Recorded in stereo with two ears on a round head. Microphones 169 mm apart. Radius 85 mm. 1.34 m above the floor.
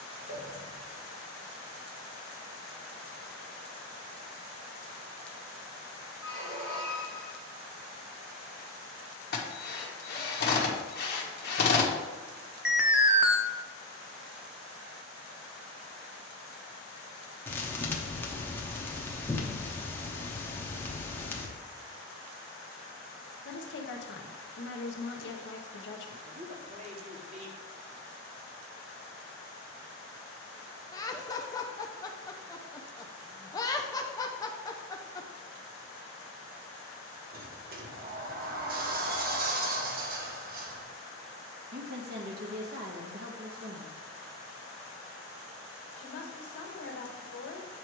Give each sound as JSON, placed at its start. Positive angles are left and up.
{"t": 0.3, "sound": "a pop", "side_deg": -70, "distance_m": 1.9}
{"t": 6.2, "sound": "a squeak", "side_deg": -60, "distance_m": 2.5}
{"t": 9.3, "sound": "a drill", "side_deg": 55, "distance_m": 1.4}
{"t": 12.7, "sound": "an alarm", "side_deg": -5, "distance_m": 0.8}
{"t": 17.5, "sound": "a thud", "side_deg": 10, "distance_m": 0.9}
{"t": 23.4, "sound": "a woman speaking", "side_deg": 60, "distance_m": 1.0}
{"t": 26.2, "sound": "a man speaking", "side_deg": -35, "distance_m": 1.2}
{"t": 30.9, "sound": "laughter", "side_deg": 20, "distance_m": 0.5}
{"t": 37.3, "sound": "a sliding door", "side_deg": -45, "distance_m": 0.8}
{"t": 41.7, "sound": "a woman speaking", "side_deg": -55, "distance_m": 1.1}
{"t": 46.0, "sound": "a woman speaking", "side_deg": 70, "distance_m": 1.7}